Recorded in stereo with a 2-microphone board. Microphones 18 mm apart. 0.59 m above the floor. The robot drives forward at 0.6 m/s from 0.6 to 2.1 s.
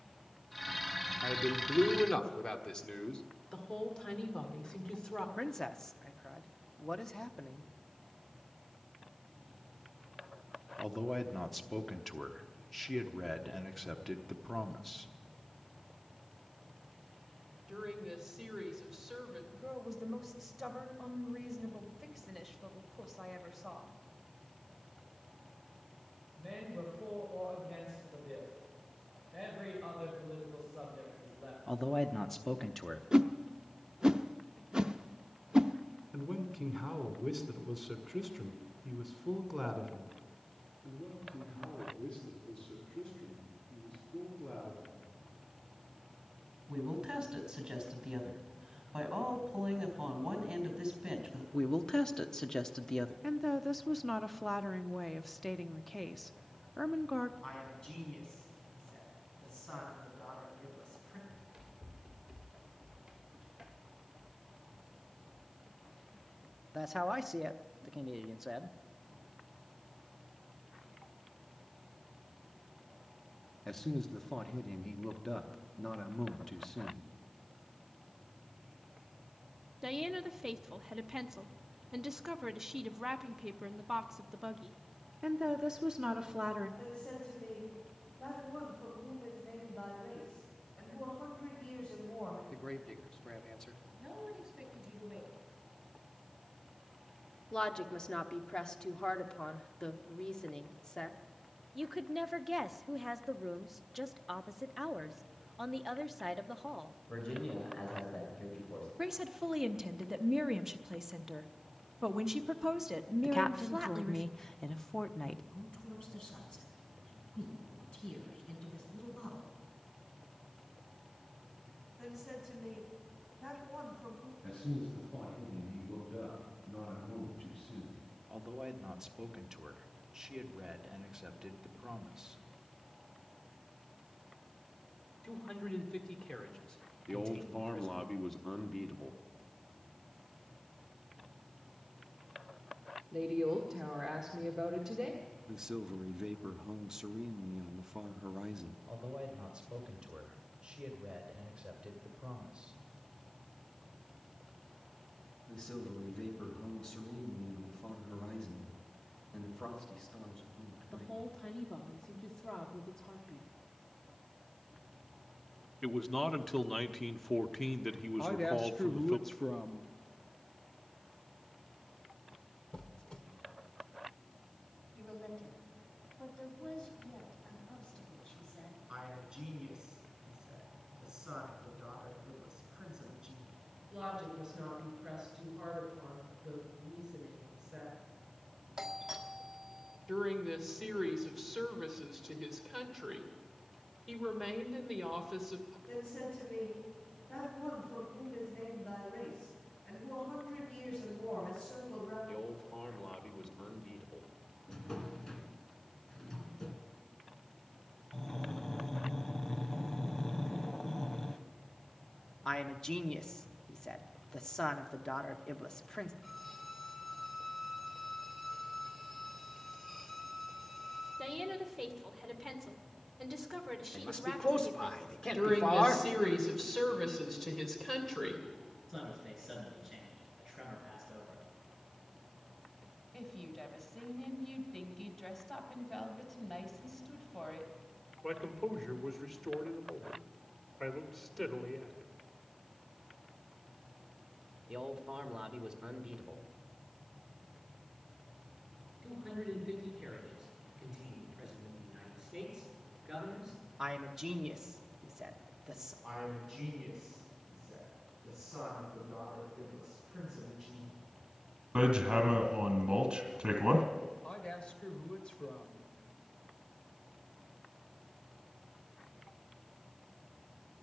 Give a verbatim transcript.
I've been blue enough without this news. The whole tiny body seemed to throb. Princess, I cried, what is happening? Although I had not spoken to her, she had read and accepted the promise. During this series of servant... The girl was the most stubborn, unreasonable, vixenish little puss I ever saw. Men were for or against the bill. Every other political subject was left. Although I had not spoken to her. And when King Howard wist that it was Sir Tristram, he was full glad of him. And when King Howard wist that it was Sir Tristram, he was full glad of him. We will test it, suggested the other. By all pulling upon one end of this bench. We will test it, suggested the other. And though this was not a flattering way of stating the case, Ermengarde... I am genius, he said, the son of the daughter of Iblis Prick. That's how I see it, the Canadian said. As soon as the thought hit him, he looked up, not a moment too soon. Diana the Faithful had a pencil, and discovered a sheet of wrapping paper in the box of the buggy. And though this was not a flattering... It said to me, that one for whom is named thy race, and who a hundred years or more... The gravediggers, Graham answered. No one expected you to wait. Logic must not be pressed too hard upon the reasoning, sir. You could never guess who has the rooms just opposite ours, on the other side of the hall. Virginia, as has been heretofore. Grace had fully intended that Miriam should play center, but when she proposed it, Miriam the captain flatly told me in a fortnight, go towards the sunset, weep tears into this little bottle. Then said to me, that one from whom... As soon as the thought hit him, he looked up, not a moment too soon. Although I had not spoken to her, she had read and accepted the promise. two hundred fifty carriages. The old farm lobby was unbeatable. Lady Oldtower asked me about it today. The silvery vapor hung serenely on the far horizon. Although I had not spoken to her, she had read and accepted the promise. The silvery vapor hung serenely on the far horizon, and the frosty stars moved. The whole tiny body seemed to throb with its heartbeat. It was not until nineteen fourteen that he was I'd recalled from the who it's from. You relented, but there was yet an obstacle, she said. I am a genius, he said, the son of the daughter of Iblis, prince of the genii. Logic must not be pressed too hard upon the reasoning, said. During this series of services to his country, he remained in the office of... Then said to me, that one for whom is named thy race, and who a hundred years and more has circled round... The old farm lobby was unbeatable. I am a genius, he said, the son of the daughter of Iblis, prince... Diana the Faithful had a pencil, and discovered a sheet of wrapping paper. They can't During be far. This series of services to his country, Fleming's face suddenly changed. A tremor passed over it. If you'd ever seen him, you'd think he'd dressed up in velvet and nicely stood for it. My composure was restored in a moment. I looked steadily at him. The old farm lobby was unbeatable. two hundred fifty carriages containing the President of the United States, governors. I am a genius, he said. The son. I am a genius, he said. The son of the daughter of Iblis, prince of the genii. Sledgehammer on mulch. Take one. I'd ask her who it's from.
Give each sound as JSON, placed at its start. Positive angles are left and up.
{"t": 1.2, "sound": "a man speaking", "side_deg": 55, "distance_m": 1.1}
{"t": 3.5, "sound": "a woman speaking", "side_deg": 55, "distance_m": 2.0}
{"t": 5.4, "sound": "a man speaking", "side_deg": 30, "distance_m": 0.7}
{"t": 10.8, "sound": "a man speaking", "side_deg": 5, "distance_m": 0.9}
{"t": 17.7, "sound": "a woman speaking", "side_deg": -10, "distance_m": 3.0}
{"t": 19.5, "sound": "a woman speaking", "side_deg": 0, "distance_m": 2.0}
{"t": 26.4, "sound": "a man speaking", "side_deg": 15, "distance_m": 3.5}
{"t": 31.7, "sound": "a man speaking", "side_deg": 20, "distance_m": 0.7}
{"t": 33.1, "sound": "a whoosh", "side_deg": -45, "distance_m": 0.5}
{"t": 36.1, "sound": "a man speaking", "side_deg": 0, "distance_m": 2.0}
{"t": 40.8, "sound": "a man speaking", "side_deg": 70, "distance_m": 10.0}
{"t": 46.7, "sound": "a woman speaking", "side_deg": -40, "distance_m": 3.5}
{"t": 51.5, "sound": "a woman speaking", "side_deg": 35, "distance_m": 0.8}
{"t": 53.2, "sound": "a woman speaking", "side_deg": 5, "distance_m": 0.6}
{"t": 57.4, "sound": "a man speaking", "side_deg": 45, "distance_m": 5.5}
{"t": 61.3, "sound": "running footsteps", "side_deg": -35, "distance_m": 4.0}
{"t": 66.7, "sound": "a man speaking", "side_deg": -15, "distance_m": 0.6}
{"t": 73.7, "sound": "a man speaking", "side_deg": 20, "distance_m": 1.0}
{"t": 79.8, "sound": "a woman speaking", "side_deg": -20, "distance_m": 0.6}
{"t": 85.2, "sound": "a woman speaking", "side_deg": -35, "distance_m": 1.2}
{"t": 86.8, "sound": "a woman speaking", "side_deg": 75, "distance_m": 3.5}
{"t": 92.5, "sound": "a man speaking", "side_deg": 35, "distance_m": 1.2}
{"t": 94.0, "sound": "a man speaking", "side_deg": -40, "distance_m": 5.5}
{"t": 97.5, "sound": "a woman speaking", "side_deg": 45, "distance_m": 0.9}
{"t": 101.8, "sound": "a woman speaking", "side_deg": -5, "distance_m": 0.6}
{"t": 107.1, "sound": "a man speaking", "side_deg": 60, "distance_m": 3.5}
{"t": 109.0, "sound": "a woman speaking", "side_deg": -25, "distance_m": 0.8}
{"t": 113.2, "sound": "a woman speaking", "side_deg": 30, "distance_m": 0.7}
{"t": 115.5, "sound": "a woman speaking", "side_deg": 80, "distance_m": 6.0}
{"t": 122.0, "sound": "a woman speaking", "side_deg": 0, "distance_m": 4.5}
{"t": 124.4, "sound": "a man speaking", "side_deg": 65, "distance_m": 7.5}
{"t": 128.3, "sound": "a man speaking", "side_deg": -30, "distance_m": 1.2}
{"t": 135.2, "sound": "a man speaking", "side_deg": 50, "distance_m": 1.9}
{"t": 137.1, "sound": "a man speaking", "side_deg": 15, "distance_m": 0.8}
{"t": 143.1, "sound": "a woman speaking", "side_deg": -20, "distance_m": 1.3}
{"t": 145.5, "sound": "a man speaking", "side_deg": -30, "distance_m": 0.7}
{"t": 148.9, "sound": "a man speaking", "side_deg": -50, "distance_m": 1.8}
{"t": 155.5, "sound": "a man speaking", "side_deg": 55, "distance_m": 3.0}
{"t": 160.9, "sound": "a woman speaking", "side_deg": 40, "distance_m": 1.3}
{"t": 165.8, "sound": "a man speaking", "side_deg": 15, "distance_m": 0.7}
{"t": 168.2, "sound": "a woman speaking", "side_deg": 20, "distance_m": 0.6}
{"t": 172.7, "sound": "a squeak", "side_deg": 60, "distance_m": 1.3}
{"t": 174.9, "sound": "a woman speaking", "side_deg": 60, "distance_m": 4.0}
{"t": 178.9, "sound": "a man speaking", "side_deg": -35, "distance_m": 6.5}
{"t": 183.9, "sound": "a woman speaking", "side_deg": -25, "distance_m": 8.0}
{"t": 188.8, "sound": "a doorbell", "side_deg": -25, "distance_m": 1.4}
{"t": 190.1, "sound": "a woman speaking", "side_deg": -5, "distance_m": 2.0}
{"t": 195.9, "sound": "a woman speaking", "side_deg": 85, "distance_m": 9.5}
{"t": 202.3, "sound": "a man speaking", "side_deg": 40, "distance_m": 1.9}
{"t": 204.7, "sound": "a drawer", "side_deg": 40, "distance_m": 2.0}
{"t": 208.1, "sound": "breathing", "side_deg": 30, "distance_m": 0.8}
{"t": 212.4, "sound": "a man speaking", "side_deg": 40, "distance_m": 0.8}
{"t": 216.2, "sound": "a violin", "side_deg": 20, "distance_m": 2.0}
{"t": 221.2, "sound": "a woman speaking", "side_deg": 0, "distance_m": 2.0}
{"t": 223.9, "sound": "a man speaking", "side_deg": 55, "distance_m": 1.5}
{"t": 225.3, "sound": "a woman speaking", "side_deg": 20, "distance_m": 3.0}
{"t": 228.9, "sound": "a man speaking", "side_deg": 5, "distance_m": 9.5}
{"t": 233.1, "sound": "a woman speaking", "side_deg": 20, "distance_m": 3.0}
{"t": 238.2, "sound": "a man speaking", "side_deg": 15, "distance_m": 1.7}
{"t": 244.7, "sound": "a man speaking", "side_deg": -40, "distance_m": 1.5}
{"t": 249.0, "sound": "a man speaking", "side_deg": -15, "distance_m": 9.0}
{"t": 253.8, "sound": "a man speaking", "side_deg": -15, "distance_m": 1.2}
{"t": 256.0, "sound": "a man speaking", "side_deg": 10, "distance_m": 5.5}
{"t": 261.8, "sound": "hammering", "side_deg": -60, "distance_m": 2.0}
{"t": 264.2, "sound": "a woman speaking", "side_deg": 70, "distance_m": 2.0}